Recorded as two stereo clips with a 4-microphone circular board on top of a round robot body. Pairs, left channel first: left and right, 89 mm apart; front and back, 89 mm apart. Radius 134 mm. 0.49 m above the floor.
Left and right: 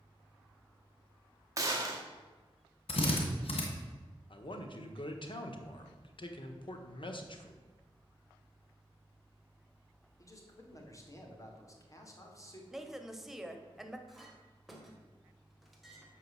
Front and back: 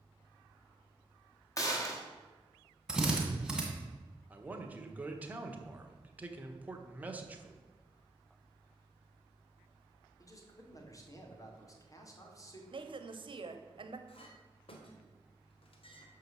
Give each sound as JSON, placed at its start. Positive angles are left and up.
{"t": 1.6, "sound": "a gunshot", "azimuth_deg": -45, "distance_m": 2.0}
{"t": 2.9, "sound": "a drill", "azimuth_deg": 95, "distance_m": 1.8}
{"t": 4.3, "sound": "a man speaking", "azimuth_deg": 105, "distance_m": 1.5}
{"t": 10.2, "sound": "a man speaking", "azimuth_deg": 45, "distance_m": 2.5}
{"t": 12.7, "sound": "a woman speaking", "azimuth_deg": -175, "distance_m": 1.3}
{"t": 14.1, "sound": "a clink", "azimuth_deg": 0, "distance_m": 1.7}